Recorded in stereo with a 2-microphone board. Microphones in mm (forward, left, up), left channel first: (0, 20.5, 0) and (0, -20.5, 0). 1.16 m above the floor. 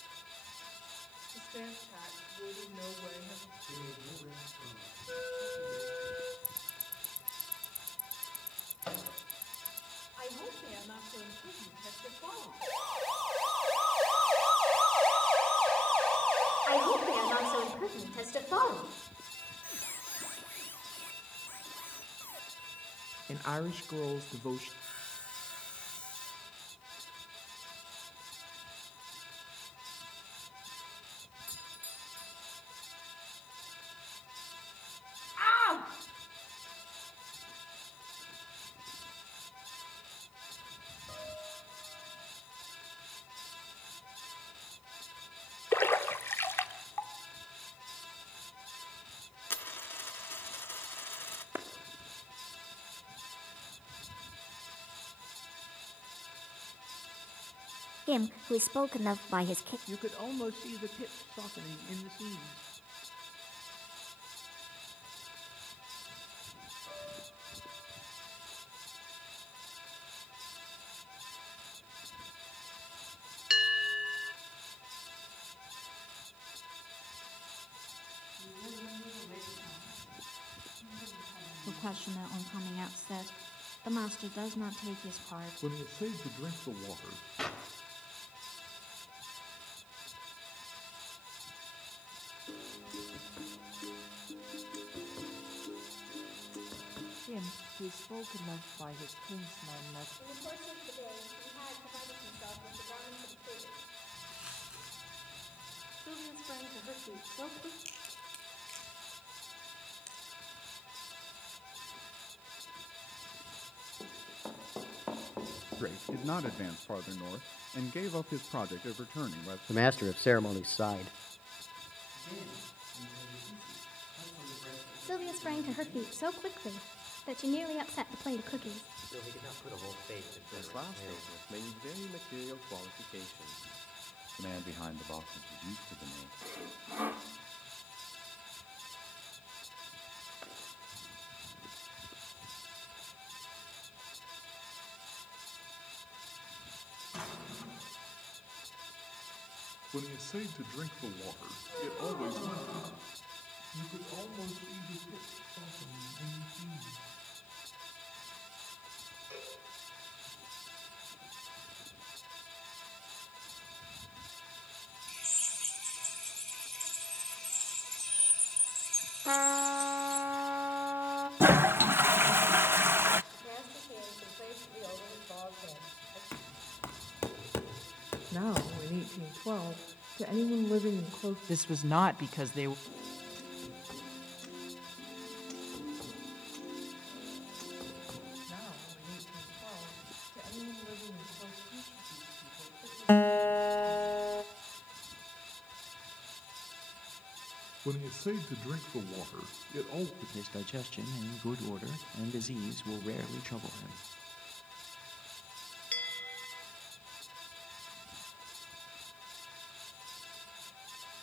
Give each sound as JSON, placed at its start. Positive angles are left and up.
{"t": 1.3, "sound": "a woman speaking", "side_deg": -10, "distance_m": 5.0}
{"t": 3.7, "sound": "a man speaking", "side_deg": -65, "distance_m": 9.5}
{"t": 5.1, "sound": "a flute", "side_deg": -35, "distance_m": 3.5}
{"t": 6.4, "sound": "ticking", "side_deg": 5, "distance_m": 3.5}
{"t": 8.8, "sound": "a microwave", "side_deg": 20, "distance_m": 5.5}
{"t": 10.2, "sound": "a woman speaking", "side_deg": 10, "distance_m": 5.5}
{"t": 12.6, "sound": "a siren", "side_deg": -5, "distance_m": 4.5}
{"t": 16.7, "sound": "a woman speaking", "side_deg": 75, "distance_m": 4.5}
{"t": 19.2, "sound": "a squeak", "side_deg": 55, "distance_m": 2.0}
{"t": 23.3, "sound": "a woman speaking", "side_deg": -5, "distance_m": 1.0}
{"t": 24.8, "sound": "sawing", "side_deg": 25, "distance_m": 3.0}
{"t": 31.5, "sound": "a doorbell", "side_deg": -45, "distance_m": 6.5}
{"t": 35.4, "sound": "a shout", "side_deg": 40, "distance_m": 3.0}
{"t": 41.1, "sound": "a piano", "side_deg": 0, "distance_m": 6.5}
{"t": 45.7, "sound": "a splash", "side_deg": 65, "distance_m": 2.5}
{"t": 49.5, "sound": "a dropped coin", "side_deg": 60, "distance_m": 1.0}
{"t": 51.5, "sound": "a clap", "side_deg": -60, "distance_m": 2.0}
{"t": 58.1, "sound": "a woman speaking", "side_deg": -45, "distance_m": 0.5}
{"t": 59.9, "sound": "a man speaking", "side_deg": 20, "distance_m": 1.6}
{"t": 66.9, "sound": "a piano", "side_deg": -85, "distance_m": 8.5}
{"t": 73.5, "sound": "a bell", "side_deg": -15, "distance_m": 1.2}
{"t": 78.4, "sound": "a woman speaking", "side_deg": 20, "distance_m": 7.5}
{"t": 81.7, "sound": "a woman speaking", "side_deg": -25, "distance_m": 1.1}
{"t": 85.6, "sound": "a man speaking", "side_deg": 15, "distance_m": 1.5}
{"t": 87.4, "sound": "a clap", "side_deg": 10, "distance_m": 4.5}
{"t": 92.5, "sound": "a piano", "side_deg": 5, "distance_m": 4.0}
{"t": 97.3, "sound": "a woman speaking", "side_deg": -5, "distance_m": 1.1}
{"t": 100.2, "sound": "a woman speaking", "side_deg": 50, "distance_m": 6.0}
{"t": 104.1, "sound": "footsteps", "side_deg": -15, "distance_m": 7.0}
{"t": 106.0, "sound": "a woman speaking", "side_deg": 30, "distance_m": 3.5}
{"t": 107.8, "sound": "a crack", "side_deg": 15, "distance_m": 9.0}
{"t": 114.0, "sound": "running footsteps", "side_deg": -20, "distance_m": 7.0}
{"t": 115.8, "sound": "a man speaking", "side_deg": 60, "distance_m": 0.6}
{"t": 119.7, "sound": "a man speaking", "side_deg": 35, "distance_m": 0.5}
{"t": 122.1, "sound": "a man speaking", "side_deg": -40, "distance_m": 9.0}
{"t": 125.0, "sound": "a woman speaking", "side_deg": 15, "distance_m": 1.3}
{"t": 129.1, "sound": "a man speaking", "side_deg": -20, "distance_m": 3.5}
{"t": 130.5, "sound": "a man speaking", "side_deg": -5, "distance_m": 1.5}
{"t": 134.4, "sound": "a man speaking", "side_deg": 35, "distance_m": 1.5}
{"t": 136.4, "sound": "sawing", "side_deg": -50, "distance_m": 1.8}
{"t": 140.4, "sound": "a clap", "side_deg": 15, "distance_m": 6.5}
{"t": 147.1, "sound": "a drawer", "side_deg": -15, "distance_m": 6.5}
{"t": 149.9, "sound": "a man speaking", "side_deg": 5, "distance_m": 2.5}
{"t": 151.7, "sound": "a squeak", "side_deg": 70, "distance_m": 4.5}
{"t": 153.7, "sound": "a man speaking", "side_deg": 5, "distance_m": 6.5}
{"t": 159.3, "sound": "a cowbell", "side_deg": -75, "distance_m": 8.5}
{"t": 165.1, "sound": "a drill", "side_deg": 10, "distance_m": 3.5}
{"t": 169.2, "sound": "a trumpet", "side_deg": -50, "distance_m": 1.3}
{"t": 171.4, "sound": "a toilet flushing", "side_deg": -65, "distance_m": 0.5}
{"t": 173.3, "sound": "a woman speaking", "side_deg": 65, "distance_m": 4.5}
{"t": 176.3, "sound": "knocking", "side_deg": 75, "distance_m": 2.0}
{"t": 178.3, "sound": "a woman speaking", "side_deg": -70, "distance_m": 1.8}
{"t": 181.5, "sound": "a woman speaking", "side_deg": -25, "distance_m": 0.6}
{"t": 182.8, "sound": "a piano", "side_deg": 10, "distance_m": 7.0}
{"t": 188.5, "sound": "a woman speaking", "side_deg": 10, "distance_m": 6.0}
{"t": 193.1, "sound": "a guitar", "side_deg": 55, "distance_m": 1.2}
{"t": 197.8, "sound": "a man speaking", "side_deg": -70, "distance_m": 1.5}
{"t": 200.2, "sound": "a man speaking", "side_deg": 20, "distance_m": 1.1}
{"t": 205.9, "sound": "a bell", "side_deg": 35, "distance_m": 1.5}